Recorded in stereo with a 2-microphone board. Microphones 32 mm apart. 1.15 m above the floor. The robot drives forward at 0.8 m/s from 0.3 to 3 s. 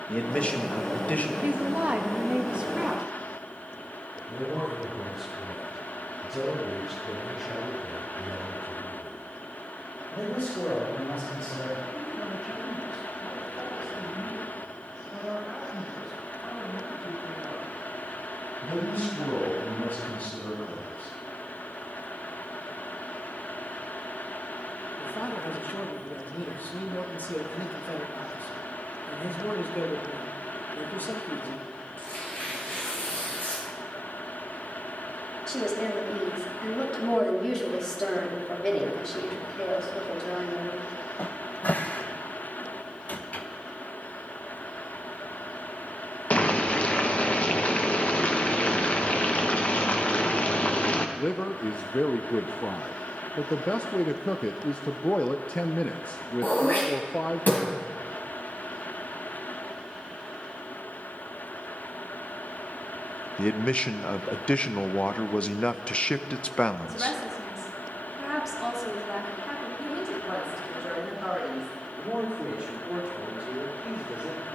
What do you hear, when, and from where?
0.1 s a man speaking: 45° left (ahead or behind), 1.9 m; by 1.3 s 60° left (ahead or behind), 1.5 m
1.4 s a woman speaking: 75° right (ahead or behind), 0.9 m; by 3.0 s 30° right (ahead or behind), 1.8 m
4.3 s a man speaking: 10° right (ahead or behind), 7 m
10.1 s a man speaking: 65° left (ahead or behind), 5 m
11.9 s a woman speaking: 20° left (ahead or behind), 8 m
18.6 s a man speaking: 75° left (ahead or behind), 8.5 m
25.0 s a man speaking: 70° left (ahead or behind), 2 m
32.0 s tearing paper: 65° left (ahead or behind), 6.5 m
35.5 s a woman speaking: 20° left (ahead or behind), 3 m
41.2 s a cupboard door: 65° left (ahead or behind), 0.9 m
46.3 s boiling: 55° left (ahead or behind), 1.2 m
51.2 s a man speaking: 45° left (ahead or behind), 0.6 m
56.4 s throat clearing: 60° left (ahead or behind), 4 m
63.4 s a man speaking: 35° left (ahead or behind), 0.6 m
66.8 s a woman speaking: 10° right (ahead or behind), 3 m
69.8 s a woman speaking: 25° left (ahead or behind), 9.5 m
72.0 s a man speaking: 30° right (ahead or behind), 3.5 m